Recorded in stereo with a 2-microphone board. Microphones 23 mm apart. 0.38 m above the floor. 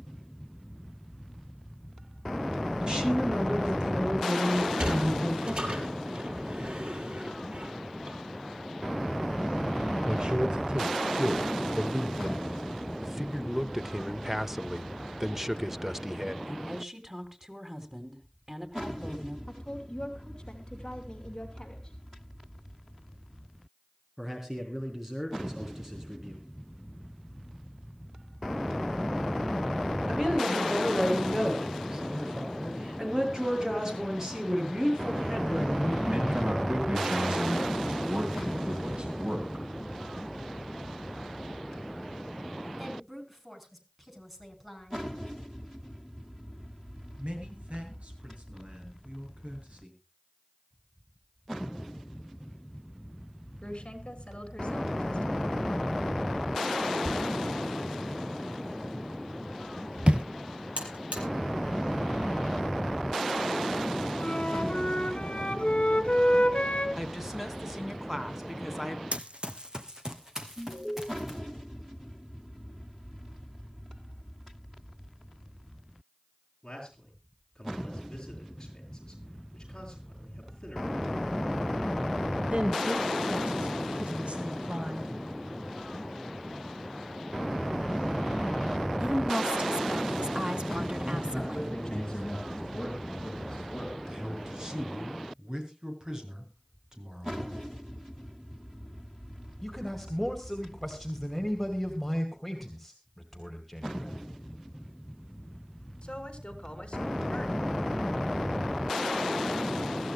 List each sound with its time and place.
2.8 s a woman speaking: 40° right (ahead or behind), 5.5 m
4.5 s a sliding door: 60° right (ahead or behind), 6.5 m
10.1 s a man speaking: 45° right (ahead or behind), 1.4 m
13.0 s a man speaking: 10° right (ahead or behind), 0.9 m
16.4 s a woman speaking: 25° right (ahead or behind), 2.5 m
19.5 s a woman speaking: 25° left (ahead or behind), 3 m
24.2 s a man speaking: 25° right (ahead or behind), 3 m
30.1 s a woman speaking: 35° right (ahead or behind), 7.5 m
36.1 s a man speaking: 65° right (ahead or behind), 6.5 m
42.8 s a woman speaking: 10° right (ahead or behind), 5 m
47.2 s a man speaking: 75° right (ahead or behind), 7.5 m
53.6 s a woman speaking: 45° left (ahead or behind), 4 m
57.0 s a thud: 55° right (ahead or behind), 1.2 m
60.8 s a buzzer: 80° right, 6 m
64.2 s a flute: 50° left (ahead or behind), 2.5 m
67.0 s a woman speaking: 20° right (ahead or behind), 3 m
69.1 s running footsteps: 75° right (ahead or behind), 1.4 m; by 71.4 s 15° right (ahead or behind), 4 m
70.6 s an alarm: 20° right (ahead or behind), 4.5 m
76.6 s a man speaking: 25° left (ahead or behind), 8.5 m
82.5 s a woman speaking: 65° right (ahead or behind), 1.9 m
89.0 s a woman speaking: 50° right (ahead or behind), 3.5 m
91.0 s a man speaking: 15° left (ahead or behind), 5.5 m
94.1 s a man speaking: 35° right (ahead or behind), 5.5 m
99.6 s a man speaking: centre (ahead or behind), 2.5 m
106.0 s a man speaking: 40° left (ahead or behind), 4 m